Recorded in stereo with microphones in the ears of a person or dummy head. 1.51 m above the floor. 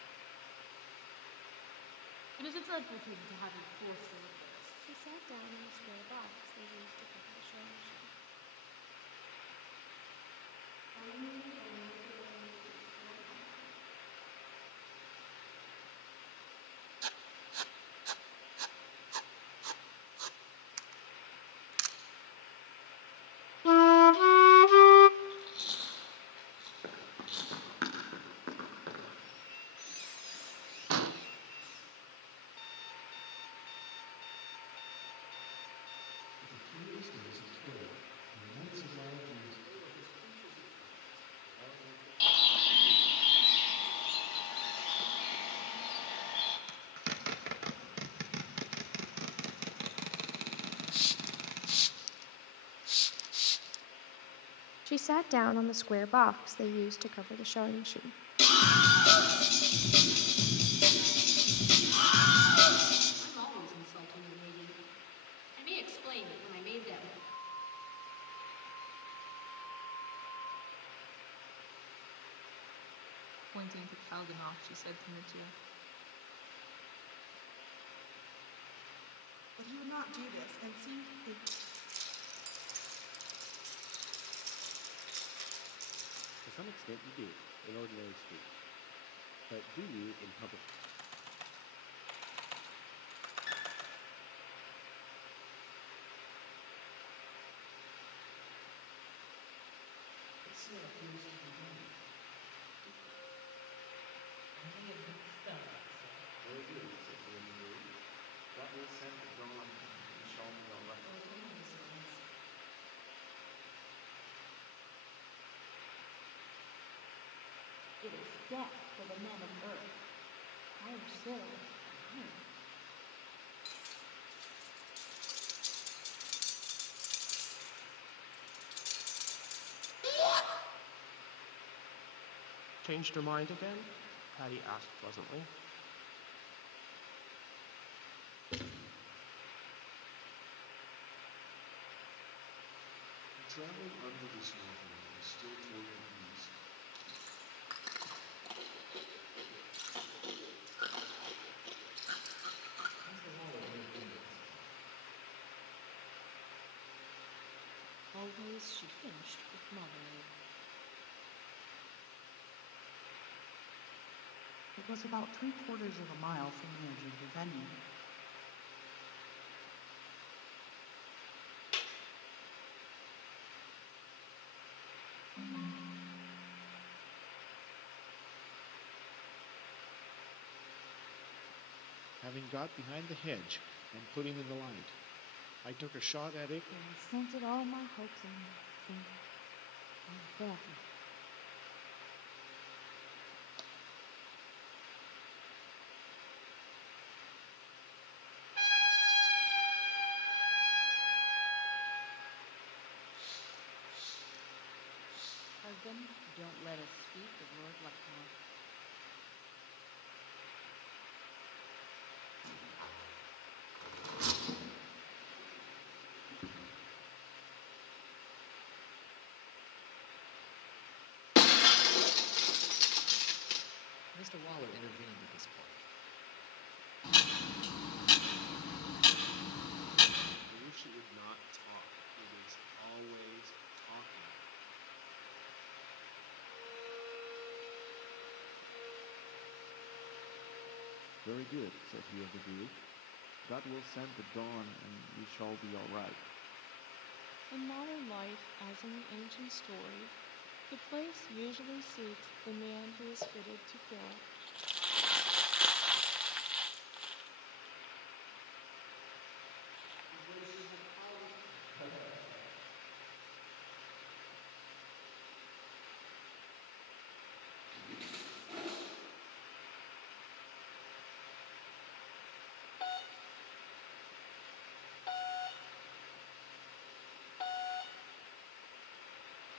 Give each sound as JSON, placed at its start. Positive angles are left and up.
{"t": 2.4, "sound": "a woman speaking", "side_deg": 10, "distance_m": 1.0}
{"t": 4.8, "sound": "a woman speaking", "side_deg": -35, "distance_m": 1.2}
{"t": 10.9, "sound": "a woman speaking", "side_deg": -20, "distance_m": 6.5}
{"t": 17.0, "sound": "writing", "side_deg": -75, "distance_m": 0.6}
{"t": 20.8, "sound": "a camera shutter", "side_deg": -70, "distance_m": 0.6}
{"t": 23.6, "sound": "a flute", "side_deg": 55, "distance_m": 0.5}
{"t": 25.2, "sound": "chewing", "side_deg": -10, "distance_m": 5.5}
{"t": 26.8, "sound": "running footsteps", "side_deg": -60, "distance_m": 4.0}
{"t": 29.2, "sound": "a squeak", "side_deg": -30, "distance_m": 8.0}
{"t": 30.9, "sound": "an explosion", "side_deg": -75, "distance_m": 0.6}
{"t": 32.6, "sound": "an alarm clock", "side_deg": 30, "distance_m": 4.0}
{"t": 36.4, "sound": "a man speaking", "side_deg": -40, "distance_m": 9.5}
{"t": 39.6, "sound": "a man speaking", "side_deg": -55, "distance_m": 4.0}
{"t": 42.2, "sound": "a bird", "side_deg": 30, "distance_m": 5.0}
{"t": 46.7, "sound": "a zipper", "side_deg": -55, "distance_m": 1.0}
{"t": 50.9, "sound": "a hiss", "side_deg": 35, "distance_m": 0.6}
{"t": 54.9, "sound": "a woman speaking", "side_deg": 60, "distance_m": 0.5}
{"t": 58.4, "sound": "a scream", "side_deg": 40, "distance_m": 5.5}
{"t": 63.2, "sound": "a woman speaking", "side_deg": 50, "distance_m": 5.5}
{"t": 67.2, "sound": "a flute", "side_deg": -70, "distance_m": 8.5}
{"t": 73.5, "sound": "a woman speaking", "side_deg": -85, "distance_m": 0.9}
{"t": 79.6, "sound": "a woman speaking", "side_deg": -70, "distance_m": 2.5}
{"t": 81.5, "sound": "keys jangling", "side_deg": -60, "distance_m": 2.0}
{"t": 86.5, "sound": "a man speaking", "side_deg": 50, "distance_m": 0.6}
{"t": 90.7, "sound": "typing on a keyboard", "side_deg": -35, "distance_m": 2.5}
{"t": 93.5, "sound": "a piano", "side_deg": 45, "distance_m": 6.0}
{"t": 100.5, "sound": "a man speaking", "side_deg": -50, "distance_m": 6.5}
{"t": 103.0, "sound": "a clink", "side_deg": -35, "distance_m": 8.0}
{"t": 104.6, "sound": "a man speaking", "side_deg": -50, "distance_m": 7.0}
{"t": 106.4, "sound": "a man speaking", "side_deg": -35, "distance_m": 4.5}
{"t": 111.0, "sound": "a woman speaking", "side_deg": -70, "distance_m": 7.5}
{"t": 118.0, "sound": "a woman speaking", "side_deg": -20, "distance_m": 3.0}
{"t": 123.7, "sound": "cutlery clinking", "side_deg": 60, "distance_m": 2.0}
{"t": 130.0, "sound": "a shout", "side_deg": 30, "distance_m": 4.5}
{"t": 132.8, "sound": "a woman speaking", "side_deg": 80, "distance_m": 0.9}
{"t": 138.5, "sound": "a thud", "side_deg": -10, "distance_m": 2.0}
{"t": 143.4, "sound": "a man speaking", "side_deg": -25, "distance_m": 4.0}
{"t": 146.9, "sound": "chewing", "side_deg": -25, "distance_m": 2.5}
{"t": 153.1, "sound": "a man speaking", "side_deg": -40, "distance_m": 5.5}
{"t": 158.1, "sound": "a woman speaking", "side_deg": -40, "distance_m": 1.3}
{"t": 164.8, "sound": "a woman speaking", "side_deg": 60, "distance_m": 1.4}
{"t": 171.7, "sound": "a clap", "side_deg": 30, "distance_m": 3.0}
{"t": 175.4, "sound": "a ringtone", "side_deg": -15, "distance_m": 3.0}
{"t": 182.2, "sound": "a man speaking", "side_deg": -10, "distance_m": 0.8}
{"t": 186.7, "sound": "a woman speaking", "side_deg": 60, "distance_m": 0.6}
{"t": 193.6, "sound": "tapping", "side_deg": -25, "distance_m": 0.9}
{"t": 198.6, "sound": "a trumpet", "side_deg": -45, "distance_m": 2.5}
{"t": 203.1, "sound": "a hiss", "side_deg": -30, "distance_m": 9.5}
{"t": 205.6, "sound": "a woman speaking", "side_deg": 15, "distance_m": 1.0}
{"t": 212.4, "sound": "a rattle", "side_deg": -90, "distance_m": 3.0}
{"t": 214.4, "sound": "a drawer", "side_deg": -25, "distance_m": 4.0}
{"t": 221.3, "sound": "breaking glass", "side_deg": 60, "distance_m": 1.2}
{"t": 224.1, "sound": "a man speaking", "side_deg": 50, "distance_m": 1.6}
{"t": 227.0, "sound": "ticking", "side_deg": 25, "distance_m": 4.0}
{"t": 230.5, "sound": "a man speaking", "side_deg": -60, "distance_m": 0.7}
{"t": 236.4, "sound": "a violin", "side_deg": -70, "distance_m": 10.0}
{"t": 241.2, "sound": "a man speaking", "side_deg": 50, "distance_m": 0.5}
{"t": 247.5, "sound": "a woman speaking", "side_deg": 30, "distance_m": 0.6}
{"t": 253.2, "sound": "crumpling", "side_deg": -10, "distance_m": 0.7}
{"t": 260.1, "sound": "a woman speaking", "side_deg": -75, "distance_m": 4.5}
{"t": 261.4, "sound": "laughter", "side_deg": -65, "distance_m": 6.0}
{"t": 267.7, "sound": "a splash", "side_deg": -20, "distance_m": 4.5}
{"t": 272.8, "sound": "a doorbell", "side_deg": 30, "distance_m": 1.4}